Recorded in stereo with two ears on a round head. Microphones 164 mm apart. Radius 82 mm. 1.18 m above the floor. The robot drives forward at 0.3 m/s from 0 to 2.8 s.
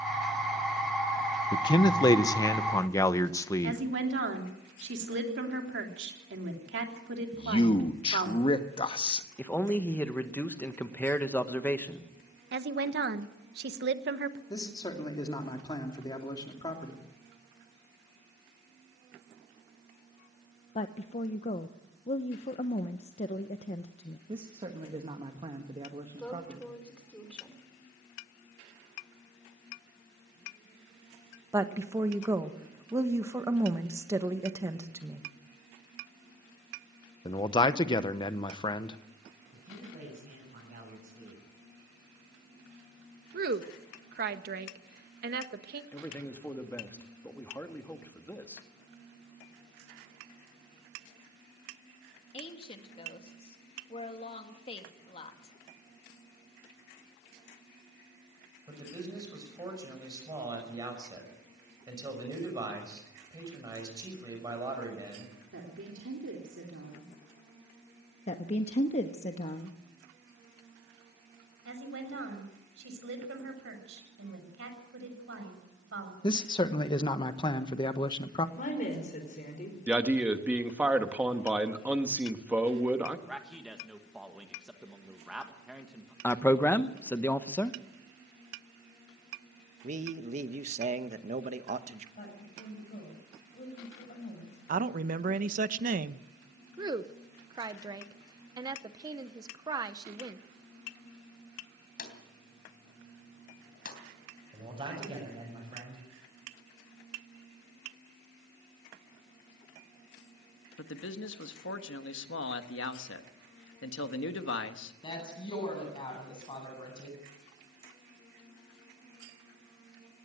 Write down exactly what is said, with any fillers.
But Kenneth laid his hand upon Galliard's sleeve. As he went on, she slid from her perch, and with cat-footed quiet... You tricked us. If only he had reduced and compared his observation. As he went on, she slid from her... This certainly is not my plan for the abolition of property. But before you go, will you for a moment steadily attend to... This certainly is not my plan for the abolition of property. But before you go, will you for a moment steadily attend to me? Then we'll die together, Ned, my friend. Ruth, cried Drake, and at the pink... Everything is for the best, but we hardly hoped for this. Ancient ghosts were a long-faced lot. But the business was fortunately small at the outset, until the new device, patronized chiefly by lottery men... That would be intended, said Don. That would be intended, said Don. As he went on, she slid from her perch, and with cat-footed quiet, followed. This certainly is not my plan for the abolition of property. My men, said Sandy. The idea of being fired upon by an unseen foe would... I... Rashid has no following except among the rabble. Harrington... Our program, said the officer. We leave you saying that nobody ought to... I don't remember any such name. Ruth, cried Drake, and at the pain in his cry she winked. We'll die together then, my friend. But the business was fortunately small at the outset, until the new device... That's your look out of this, Father Bertie.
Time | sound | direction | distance
1.5 | a man speaking | 30° left (ahead or behind) | 0.6 m
3.6 | a woman speaking | 75° right (ahead or behind) | 3.5 m
7.3 | a man speaking | 30° left (ahead or behind) | 1.3 m
9.4 | a man speaking | 10° left (ahead or behind) | 1.4 m
12.5 | a woman speaking | 65° right (ahead or behind) | 1.2 m
14.5 | a man speaking | 25° left (ahead or behind) | 3 m
20.8 | a woman speaking | 40° left (ahead or behind) | 0.8 m
24.3 | a man speaking | 30° right (ahead or behind) | 1.5 m
26.2 | a woman speaking | 5° left (ahead or behind) | 4 m
31.5 | a woman speaking | 15° right (ahead or behind) | 1.5 m
37.2 | a man speaking | 25° left (ahead or behind) | 0.9 m
39.5 | a man speaking | 45° right (ahead or behind) | 9 m
43.3 | a woman speaking | 55° right (ahead or behind) | 1.4 m
45.9 | a man speaking | 15° left (ahead or behind) | 1.6 m
52.3 | a woman speaking | 35° left (ahead or behind) | 2 m
58.7 | a man speaking | 20° right (ahead or behind) | 6 m
65.5 | a woman speaking | 80° right | 3 m
68.3 | a woman speaking | 40° left (ahead or behind) | 1.1 m
71.7 | a woman speaking | 90° right | 6 m
76.2 | a man speaking | 30° left (ahead or behind) | 1.2 m
78.6 | a woman speaking | 50° left (ahead or behind) | 4.5 m
79.9 | a man speaking | 10° right (ahead or behind) | 1.4 m
83.3 | a man speaking | 5° right (ahead or behind) | 1.6 m
86.2 | a man speaking | 10° left (ahead or behind) | 0.9 m
89.8 | a man speaking | 40° right (ahead or behind) | 1.0 m
92.2 | a woman speaking | 45° left (ahead or behind) | 7 m
94.7 | a man speaking | 45° right (ahead or behind) | 0.7 m
96.8 | a woman speaking | 20° right (ahead or behind) | 0.8 m
102.0 | a drawer | 55° left (ahead or behind) | 3 m
104.5 | a man speaking | 30° right (ahead or behind) | 7 m
110.8 | a man speaking | 80° left | 1.4 m
115.0 | a woman speaking | 30° left (ahead or behind) | 8 m